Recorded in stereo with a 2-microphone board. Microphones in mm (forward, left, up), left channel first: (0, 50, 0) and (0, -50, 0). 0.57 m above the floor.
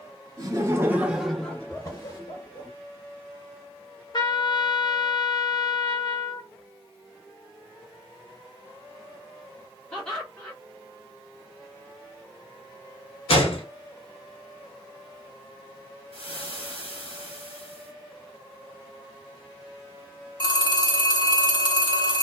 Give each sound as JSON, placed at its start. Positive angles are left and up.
{"t": 0.4, "sound": "laughter", "side_deg": -40, "distance_m": 0.9}
{"t": 1.7, "sound": "a drawer", "side_deg": 40, "distance_m": 1.2}
{"t": 4.1, "sound": "a trumpet", "side_deg": 45, "distance_m": 1.0}
{"t": 9.9, "sound": "laughter", "side_deg": 10, "distance_m": 1.0}
{"t": 13.3, "sound": "a gunshot", "side_deg": 70, "distance_m": 0.9}
{"t": 16.1, "sound": "frying", "side_deg": 70, "distance_m": 0.9}
{"t": 20.4, "sound": "a phone ringing", "side_deg": 45, "distance_m": 0.9}